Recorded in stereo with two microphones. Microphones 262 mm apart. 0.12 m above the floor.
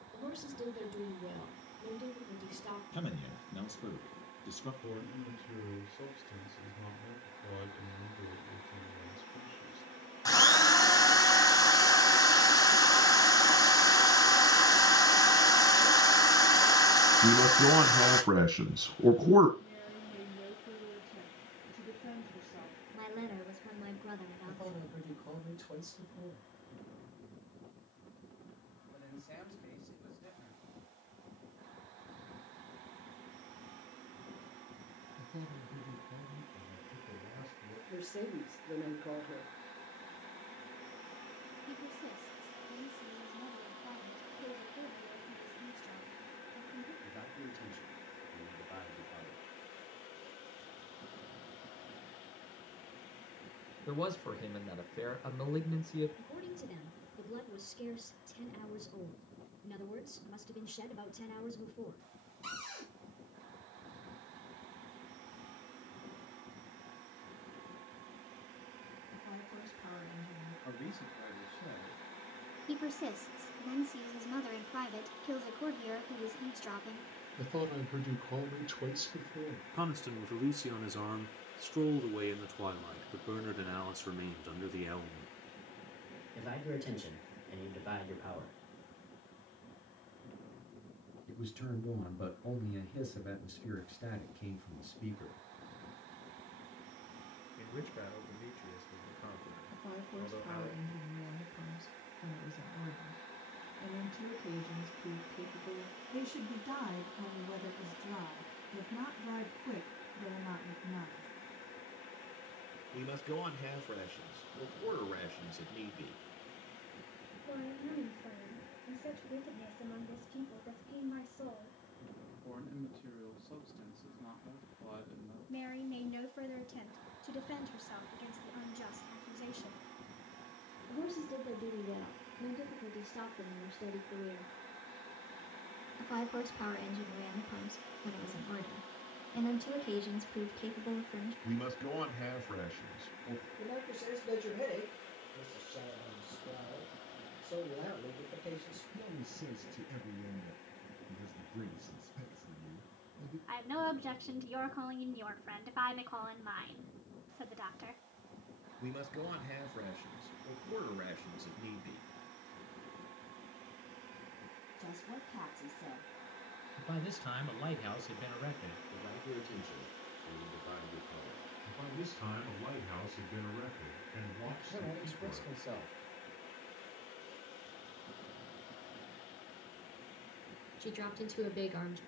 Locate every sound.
0.1 s a woman speaking: 30° right (ahead or behind), 3 m
2.9 s a man speaking: 25° left (ahead or behind), 1.2 m
4.8 s a man speaking: 60° left (ahead or behind), 3 m
10.2 s a drill: 15° left (ahead or behind), 0.5 m
17.2 s a man speaking: 15° right (ahead or behind), 1.1 m
19.6 s a woman speaking: 35° left (ahead or behind), 6 m
22.9 s a woman speaking: 20° right (ahead or behind), 1.6 m
24.4 s a man speaking: 5° left (ahead or behind), 5 m
28.9 s a man speaking: 50° left (ahead or behind), 4.5 m
35.2 s a man speaking: 35° right (ahead or behind), 1.3 m
36.5 s a man speaking: 45° right (ahead or behind), 3 m
37.9 s a woman speaking: 10° left (ahead or behind), 3 m
41.7 s a woman speaking: 25° left (ahead or behind), 3 m
47.0 s a man speaking: 5° left (ahead or behind), 5 m
53.9 s a man speaking: 15° left (ahead or behind), 1.1 m
56.2 s a woman speaking: 30° left (ahead or behind), 1.4 m
62.4 s a cupboard door: 5° left (ahead or behind), 7 m
69.1 s a woman speaking: 70° left (ahead or behind), 3 m
70.6 s a man speaking: 55° left (ahead or behind), 2.5 m
72.7 s a woman speaking: centre (ahead or behind), 1.2 m
77.4 s a man speaking: 20° right (ahead or behind), 1.6 m
79.7 s a man speaking: 15° right (ahead or behind), 1.2 m
86.3 s a man speaking: centre (ahead or behind), 3 m
91.3 s a man speaking: 55° left (ahead or behind), 5 m
97.6 s a man speaking: 40° left (ahead or behind), 1.4 m
99.7 s a woman speaking: 15° left (ahead or behind), 1.3 m
106.1 s a woman speaking: 5° left (ahead or behind), 6.5 m
112.9 s a man speaking: 30° left (ahead or behind), 1.2 m
117.5 s a woman speaking: 40° left (ahead or behind), 5 m
122.4 s a man speaking: 5° left (ahead or behind), 3.5 m
125.5 s a woman speaking: 55° left (ahead or behind), 1.9 m
130.9 s a woman speaking: 40° left (ahead or behind), 2 m
136.0 s a woman speaking: 20° left (ahead or behind), 1.4 m
141.4 s a man speaking: 20° left (ahead or behind), 1.7 m
143.6 s a man speaking: 20° left (ahead or behind), 3.5 m
148.9 s a man speaking: 35° right (ahead or behind), 1.3 m
153.5 s a woman speaking: 10° right (ahead or behind), 1.1 m
158.8 s a man speaking: 35° right (ahead or behind), 1.4 m
164.8 s a woman speaking: 25° left (ahead or behind), 7 m
166.8 s a man speaking: 20° left (ahead or behind), 1.2 m
168.9 s a man speaking: 55° left (ahead or behind), 2.5 m
171.7 s a man speaking: 10° right (ahead or behind), 4 m
174.4 s a man speaking: 5° left (ahead or behind), 3.5 m
180.8 s a woman speaking: 40° left (ahead or behind), 1.4 m